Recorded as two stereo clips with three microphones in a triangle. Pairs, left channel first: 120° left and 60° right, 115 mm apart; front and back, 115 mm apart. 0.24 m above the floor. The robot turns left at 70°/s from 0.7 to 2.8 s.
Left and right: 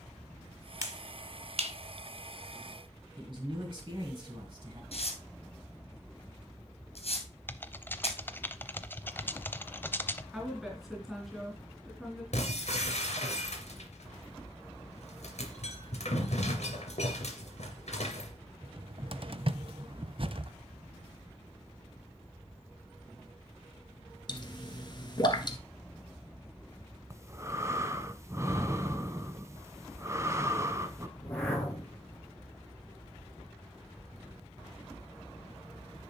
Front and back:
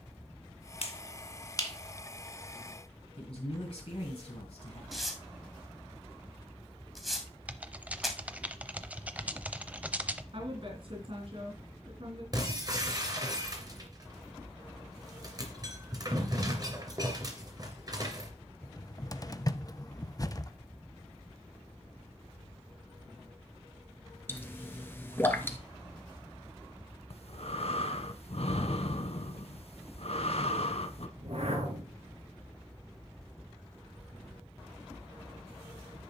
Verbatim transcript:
It was a new experience to us today. I would bet six on Joe.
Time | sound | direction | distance
0.8 | a finger snap | straight ahead | 1.8 m
3.2 | a man speaking | 15° right | 3 m
4.9 | tearing paper | 90° left | 2.5 m
7.5 | typing on a keyboard | 130° left | 0.6 m
10.3 | a woman speaking | 150° right | 3 m
12.3 | breaking glass | 125° left | 2.5 m
18.6 | a cupboard door | 50° right | 0.6 m
24.3 | a pop | 70° left | 1.3 m
27.1 | breathing | 5° left | 0.8 m
31.2 | a whoosh | 160° right | 5.5 m